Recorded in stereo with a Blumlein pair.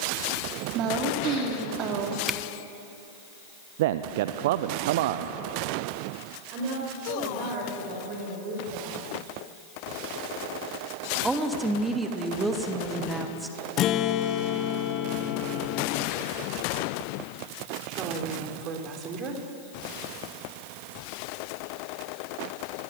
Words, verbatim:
Mo-E-O. Then get a club and come on. Almost immediately, Wilson announced. Shall I wait for a messenger?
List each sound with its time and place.
0.8 s a woman speaking: 35° right, 4 m
2.3 s a camera shutter: 5° right, 0.8 m
3.8 s a man speaking: 50° right, 0.8 m
6.5 s a woman speaking: 40° right, 6.5 m
11.2 s a woman speaking: 10° right, 2.5 m
13.8 s a guitar: 35° left, 1.1 m
17.9 s a woman speaking: 30° right, 4 m